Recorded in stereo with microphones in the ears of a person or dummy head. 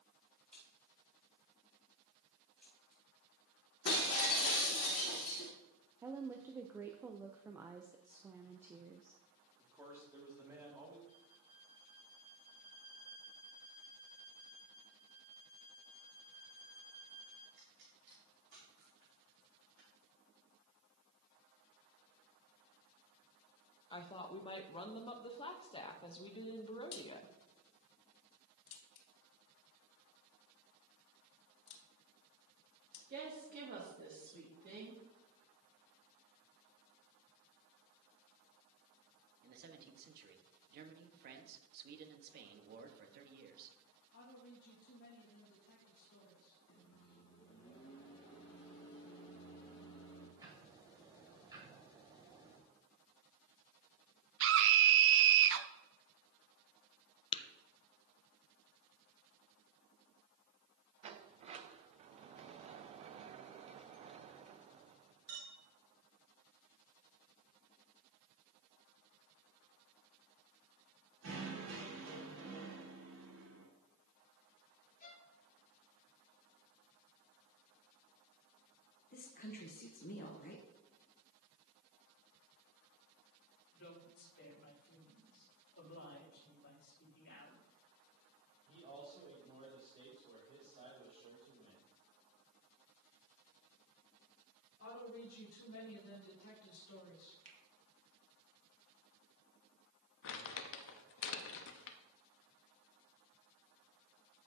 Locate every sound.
0.5 s a crack: centre (ahead or behind), 4 m
3.9 s breaking glass: 35° left (ahead or behind), 4 m
6.0 s a woman speaking: 10° right (ahead or behind), 0.6 m
9.6 s a man speaking: 15° right (ahead or behind), 2.5 m
11.1 s a violin: 40° left (ahead or behind), 3.5 m
17.6 s a pop: 60° right (ahead or behind), 2.5 m
23.9 s a woman speaking: 25° left (ahead or behind), 0.9 m
26.9 s a crack: 75° left (ahead or behind), 2.5 m
33.1 s a woman speaking: 45° right (ahead or behind), 2.0 m
39.4 s a man speaking: 50° right (ahead or behind), 1.3 m
44.1 s a woman speaking: 55° left (ahead or behind), 1.6 m
46.7 s a microwave: 20° left (ahead or behind), 5 m
50.4 s ticking: 20° right (ahead or behind), 1.6 m
54.4 s a scream: 65° right (ahead or behind), 0.7 m
57.3 s tapping: 30° left (ahead or behind), 0.5 m
61.0 s a sliding door: 35° right (ahead or behind), 0.6 m
65.3 s a clink: 75° right (ahead or behind), 1.8 m
71.2 s knocking: 85° right, 3 m
75.0 s a violin: 40° left (ahead or behind), 1.2 m
79.1 s a woman speaking: 45° left (ahead or behind), 0.9 m
83.7 s a woman speaking: 60° left (ahead or behind), 5 m
88.7 s a man speaking: 35° right (ahead or behind), 3.5 m
94.8 s a woman speaking: 85° left, 2.5 m
97.5 s a finger snap: 35° right (ahead or behind), 1.9 m
100.2 s crumpling: 65° left (ahead or behind), 0.8 m